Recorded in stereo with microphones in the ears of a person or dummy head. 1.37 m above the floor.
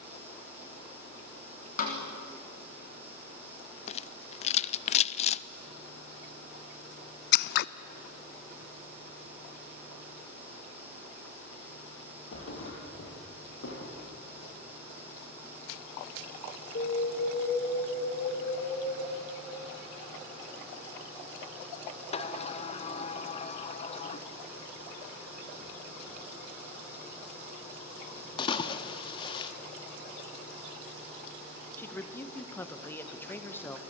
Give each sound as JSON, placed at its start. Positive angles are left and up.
{"t": 1.8, "sound": "a snare drum", "side_deg": 50, "distance_m": 3.5}
{"t": 3.9, "sound": "a rattle", "side_deg": 35, "distance_m": 0.5}
{"t": 7.3, "sound": "scissors", "side_deg": 65, "distance_m": 0.5}
{"t": 12.3, "sound": "a thud", "side_deg": 70, "distance_m": 7.0}
{"t": 16.8, "sound": "an alarm", "side_deg": 50, "distance_m": 3.0}
{"t": 22.1, "sound": "a sliding door", "side_deg": 35, "distance_m": 1.2}
{"t": 28.4, "sound": "a splash", "side_deg": 25, "distance_m": 1.4}
{"t": 31.8, "sound": "a woman speaking", "side_deg": 15, "distance_m": 1.6}